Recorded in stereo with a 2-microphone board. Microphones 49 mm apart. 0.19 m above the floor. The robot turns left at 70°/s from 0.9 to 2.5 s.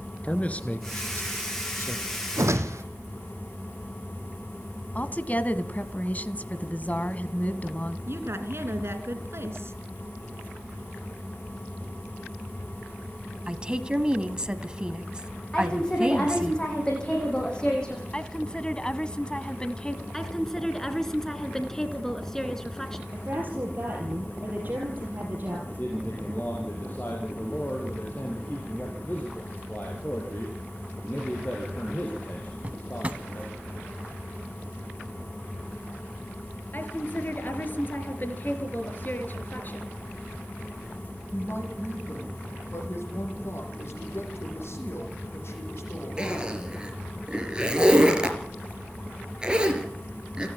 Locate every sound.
0.2 s a man speaking: 30° left (ahead or behind), 2 m; by 2.3 s 45° left (ahead or behind), 2 m
2.4 s a whoosh: 85° right, 1.7 m; by 2.8 s 75° right (ahead or behind), 1.7 m
5.0 s a woman speaking: 35° left (ahead or behind), 1.2 m
8.1 s a woman speaking: 55° right (ahead or behind), 3 m
13.5 s a woman speaking: 20° right (ahead or behind), 1.3 m
15.5 s a woman speaking: 20° left (ahead or behind), 8 m
18.1 s a woman speaking: 20° left (ahead or behind), 1.1 m
20.1 s a woman speaking: 10° left (ahead or behind), 2.5 m
23.1 s a woman speaking: 40° right (ahead or behind), 4 m
25.7 s a man speaking: 35° left (ahead or behind), 4.5 m
32.6 s a drawer: 30° right (ahead or behind), 0.8 m
36.7 s a woman speaking: 40° left (ahead or behind), 3.5 m
41.3 s a woman speaking: 55° left (ahead or behind), 8 m
46.2 s a zipper: 20° right (ahead or behind), 3.5 m